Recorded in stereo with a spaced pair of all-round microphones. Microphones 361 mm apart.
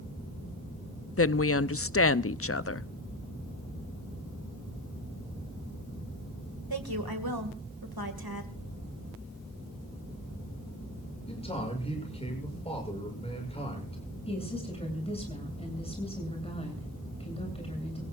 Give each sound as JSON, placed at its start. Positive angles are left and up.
{"t": 1.2, "sound": "a woman speaking", "side_deg": 40, "distance_m": 0.6}
{"t": 6.7, "sound": "a woman speaking", "side_deg": -80, "distance_m": 2.0}
{"t": 11.3, "sound": "a man speaking", "side_deg": 15, "distance_m": 7.5}
{"t": 14.3, "sound": "a woman speaking", "side_deg": 15, "distance_m": 8.0}